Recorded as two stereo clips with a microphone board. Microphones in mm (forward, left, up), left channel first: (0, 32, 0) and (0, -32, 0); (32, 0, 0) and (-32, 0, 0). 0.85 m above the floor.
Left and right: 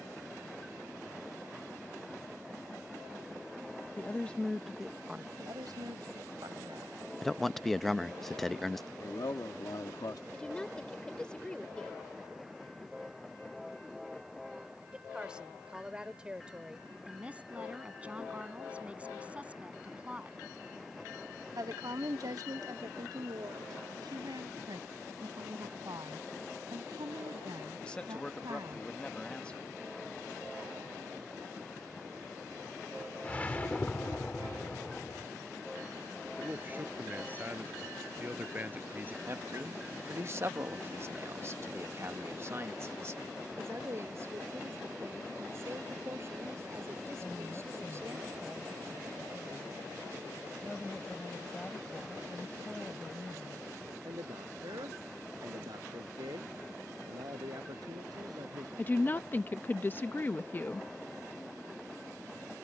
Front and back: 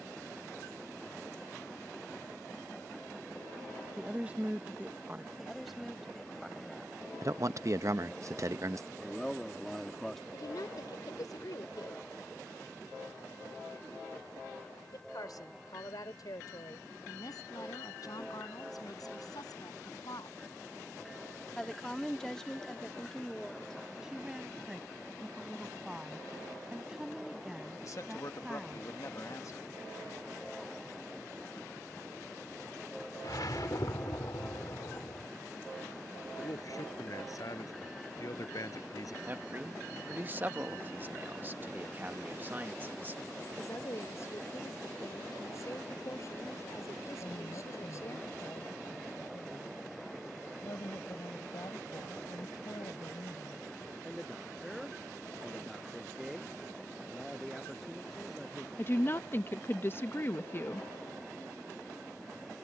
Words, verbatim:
The others moved to the arch. The others moved to the arch. I don't want to be a drummer, said Teddy earnestly. The railroad line across the street. Do not think you could disagree with me. Kit Carson, Colorado Territory. The missed letter of John Arnold's makes a suspect of plot. By the common judgment of the thinking world, he ran straight into a little fog, and suddenly again, he set to work abruptly, would never answer. The wolf shook the man silently. The other bands of music Evergreen produced several of these males to the Academy of Sciences. His ugliness replaced the play in the same proportions as it displeased Lucian. I do not think you could disagree with you.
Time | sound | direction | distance
4.0 | a woman speaking | 125° left | ?
5.4 | a woman speaking | 90° right | ?
7.2 | a man speaking | 175° left | ?
9.0 | a man speaking | 85° left | ?
10.3 | a woman speaking | 15° left | ?
14.9 | a woman speaking | 15° right | ?
17.1 | a woman speaking | 20° right | ?
21.6 | a woman speaking | 80° right | ?
24.0 | a woman speaking | 95° right | ?
27.8 | a man speaking | 20° left | ?
33.2 | a whoosh | 20° left | ?
36.4 | a man speaking | 30° right | ?
39.3 | a man speaking | 125° right | ?
43.6 | a woman speaking | 40° right | ?
47.2 | a woman speaking | 20° left | ?
54.0 | a man speaking | 90° right | ?
58.8 | a woman speaking | 40° left | ?